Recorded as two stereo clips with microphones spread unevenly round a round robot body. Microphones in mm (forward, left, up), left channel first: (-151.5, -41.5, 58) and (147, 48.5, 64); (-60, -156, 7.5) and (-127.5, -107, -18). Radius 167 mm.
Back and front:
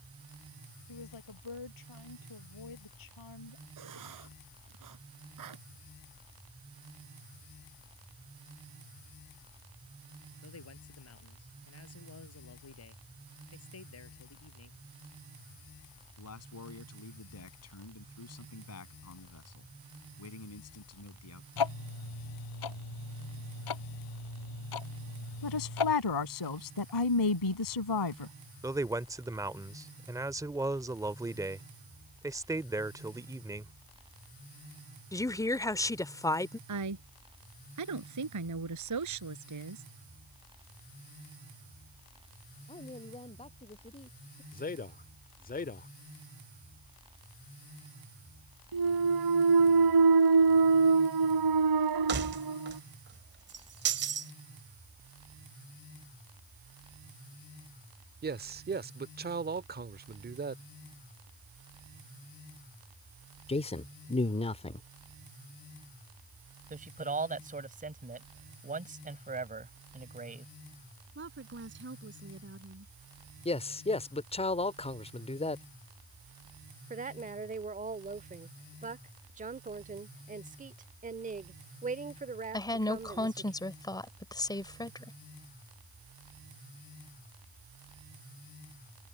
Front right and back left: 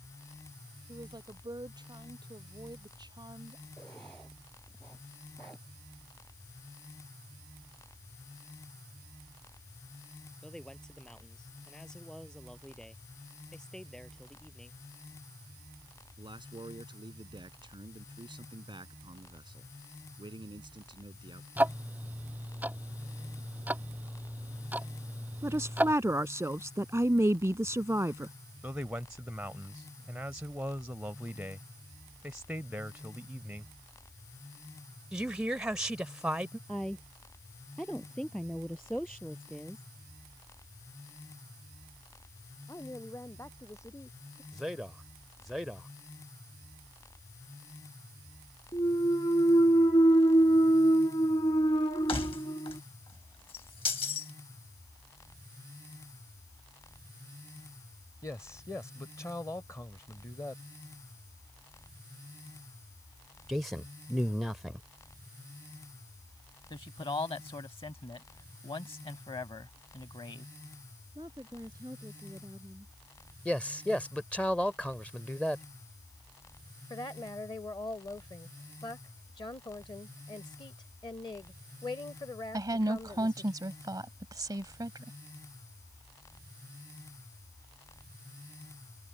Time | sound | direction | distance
0.9 | a woman speaking | 175° left | ?
3.8 | writing | 45° left | ?
10.4 | a man speaking | 120° right | ?
16.2 | a man speaking | 160° left | ?
21.6 | ticking | 145° right | ?
25.4 | a woman speaking | 160° right | ?
28.6 | a man speaking | 90° left | ?
35.1 | a woman speaking | 135° left | ?
36.7 | a woman speaking | 50° left | ?
42.7 | a woman speaking | 90° right | ?
44.5 | a man speaking | 165° right | ?
48.7 | a clunk | 10° left | ?
52.1 | keys jangling | 35° right | ?
58.2 | a man speaking | 25° left | ?
63.5 | a man speaking | straight behind | ?
66.7 | a man speaking | 45° right | ?
71.2 | a woman speaking | 70° left | ?
73.5 | a man speaking | 130° right | ?
76.9 | a woman speaking | 35° right | ?
82.5 | a woman speaking | 120° left | ?